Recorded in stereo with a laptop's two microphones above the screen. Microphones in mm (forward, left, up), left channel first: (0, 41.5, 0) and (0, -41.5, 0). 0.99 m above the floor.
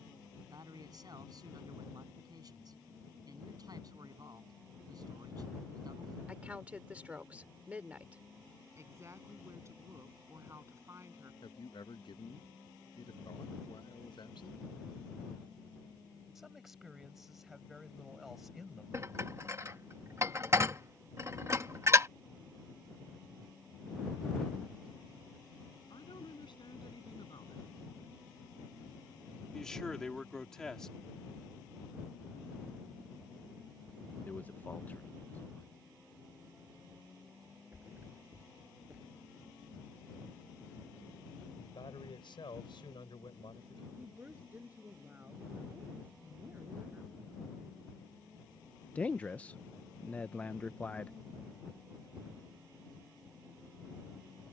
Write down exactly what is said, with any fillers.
The battery itself soon underwent modifications, and new types were evolved, the storage, the double. I counted the strokes. Midnight. Exactly where to look or how to find her. Have you ever given it a thought while I was absent? Some experiences have very little else in them. I don't understand anything about it. Be sure they were grotesque. There was a faltering. The battery itself soon underwent modification. He burst into a loud, dangerous? Ned Land replied.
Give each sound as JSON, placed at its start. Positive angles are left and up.
{"t": 0.4, "sound": "a man speaking", "side_deg": -50}
{"t": 6.3, "sound": "a woman speaking", "side_deg": -15}
{"t": 8.8, "sound": "a woman speaking", "side_deg": -35}
{"t": 11.4, "sound": "a man speaking", "side_deg": 65}
{"t": 16.4, "sound": "a man speaking", "side_deg": -5}
{"t": 18.9, "sound": "dishes clattering", "side_deg": -35}
{"t": 25.9, "sound": "a woman speaking", "side_deg": 65}
{"t": 29.5, "sound": "a man speaking", "side_deg": 5}
{"t": 34.2, "sound": "a man speaking", "side_deg": 20}
{"t": 37.7, "sound": "a thud", "side_deg": -20}
{"t": 41.6, "sound": "a man speaking", "side_deg": 75}
{"t": 44.0, "sound": "a woman speaking", "side_deg": -20}
{"t": 49.0, "sound": "a man speaking", "side_deg": 15}